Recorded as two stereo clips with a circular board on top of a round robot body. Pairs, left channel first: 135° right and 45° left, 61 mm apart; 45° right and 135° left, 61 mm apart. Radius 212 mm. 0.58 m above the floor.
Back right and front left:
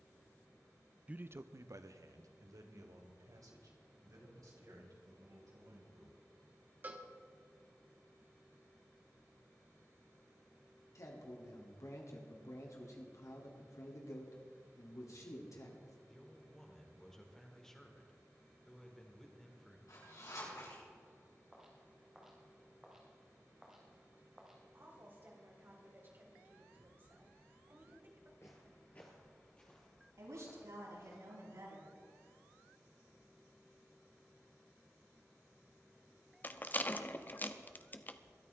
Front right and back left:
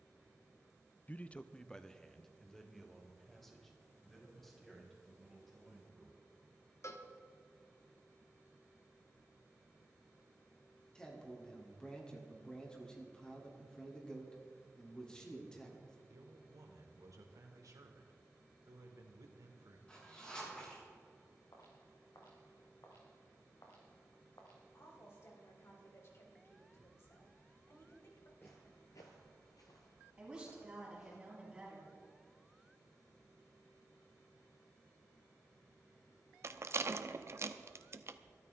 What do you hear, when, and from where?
1.1 s a man speaking: 10° right, 0.6 m; by 6.2 s 45° left, 6 m
6.8 s a cowbell: 10° right, 1.3 m
10.9 s a man speaking: 120° right, 2.5 m
16.1 s a man speaking: 145° left, 2.5 m
19.9 s a zipper: 115° right, 6.5 m
21.5 s footsteps: 35° right, 4.5 m; by 24.6 s 30° right, 2.5 m
24.7 s a woman speaking: 5° right, 3.5 m
28.4 s footsteps: 100° right, 0.6 m; by 31.2 s 55° right, 1.9 m
30.2 s a woman speaking: 65° left, 6.5 m
36.4 s a rattle: 170° left, 0.8 m